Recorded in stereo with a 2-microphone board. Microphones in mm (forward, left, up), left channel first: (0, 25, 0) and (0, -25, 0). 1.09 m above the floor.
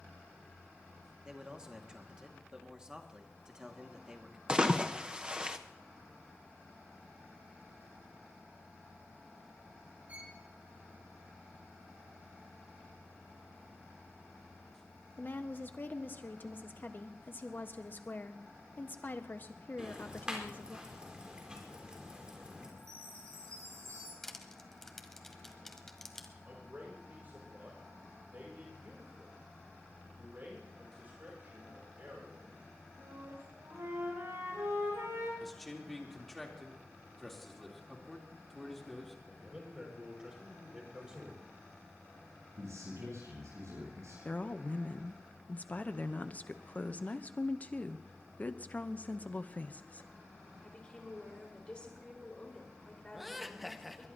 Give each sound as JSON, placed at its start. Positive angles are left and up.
{"t": 1.2, "sound": "a man speaking", "side_deg": -15, "distance_m": 2.0}
{"t": 4.5, "sound": "a splash", "side_deg": -20, "distance_m": 1.0}
{"t": 10.1, "sound": "a violin", "side_deg": -25, "distance_m": 1.6}
{"t": 15.2, "sound": "a woman speaking", "side_deg": 40, "distance_m": 1.3}
{"t": 19.8, "sound": "ticking", "side_deg": -20, "distance_m": 4.5}
{"t": 22.8, "sound": "a chime", "side_deg": -80, "distance_m": 9.0}
{"t": 24.2, "sound": "crushing", "side_deg": 5, "distance_m": 1.6}
{"t": 26.4, "sound": "a man speaking", "side_deg": -40, "distance_m": 3.5}
{"t": 33.0, "sound": "a flute", "side_deg": -75, "distance_m": 9.0}
{"t": 35.4, "sound": "a man speaking", "side_deg": 5, "distance_m": 3.5}
{"t": 39.3, "sound": "a man speaking", "side_deg": -15, "distance_m": 6.0}
{"t": 42.6, "sound": "a man speaking", "side_deg": -75, "distance_m": 8.0}
{"t": 44.2, "sound": "a woman speaking", "side_deg": 30, "distance_m": 0.8}
{"t": 50.6, "sound": "a woman speaking", "side_deg": 20, "distance_m": 4.5}
{"t": 53.1, "sound": "laughter", "side_deg": -5, "distance_m": 1.2}